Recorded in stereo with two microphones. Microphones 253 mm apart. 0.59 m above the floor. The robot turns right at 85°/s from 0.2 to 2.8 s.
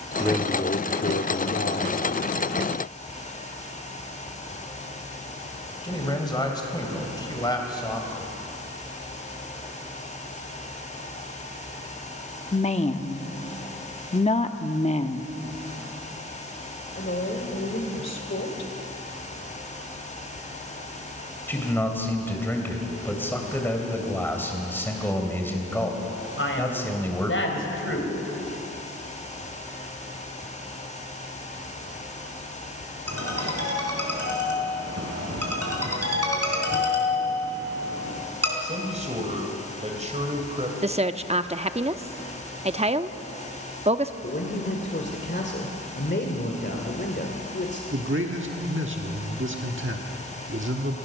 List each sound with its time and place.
0.2 s a man speaking: straight ahead, 1.2 m; by 2.1 s 165° left, 1.2 m
5.8 s a man speaking: 15° left (ahead or behind), 3 m
12.5 s a woman speaking: 25° left (ahead or behind), 0.8 m
16.9 s a woman speaking: 50° left (ahead or behind), 3 m
21.5 s a man speaking: 10° left (ahead or behind), 3 m
26.4 s a man speaking: 55° left (ahead or behind), 3.5 m
33.1 s a ringtone: 75° right (ahead or behind), 4 m
38.6 s a man speaking: 25° right (ahead or behind), 2.5 m
40.8 s a woman speaking: 25° right (ahead or behind), 0.6 m
44.2 s a man speaking: 45° left (ahead or behind), 1.7 m
47.9 s a man speaking: 50° right (ahead or behind), 1.4 m